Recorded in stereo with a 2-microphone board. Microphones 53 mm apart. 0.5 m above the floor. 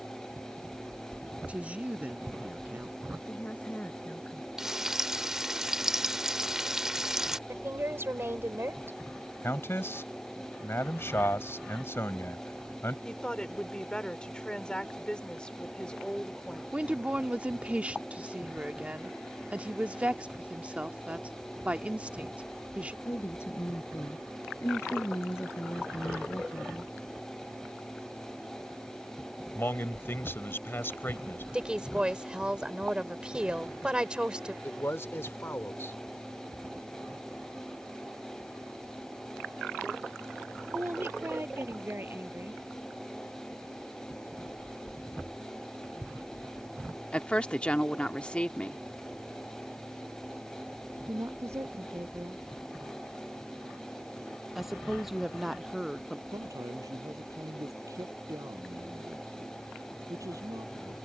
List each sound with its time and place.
1.5 s a woman speaking: 20° right (ahead or behind); by 3.2 s 30° right (ahead or behind)
3.3 s a woman speaking: 30° left (ahead or behind)
4.6 s frying: 10° right (ahead or behind)
7.5 s a woman speaking: 45° right (ahead or behind)
9.4 s a man speaking: 45° left (ahead or behind)
13.1 s a woman speaking: 15° left (ahead or behind)
16.7 s a woman speaking: 25° right (ahead or behind)
23.1 s a woman speaking: 50° left (ahead or behind)
29.6 s a man speaking: 40° left (ahead or behind)
31.5 s a woman speaking: 15° right (ahead or behind)
34.6 s a man speaking: 45° left (ahead or behind)
40.7 s a woman speaking: 40° right (ahead or behind)
47.1 s a woman speaking: 20° left (ahead or behind)
51.1 s a woman speaking: 50° right (ahead or behind)
54.5 s a woman speaking: 5° right (ahead or behind)
56.3 s a man speaking: 80° right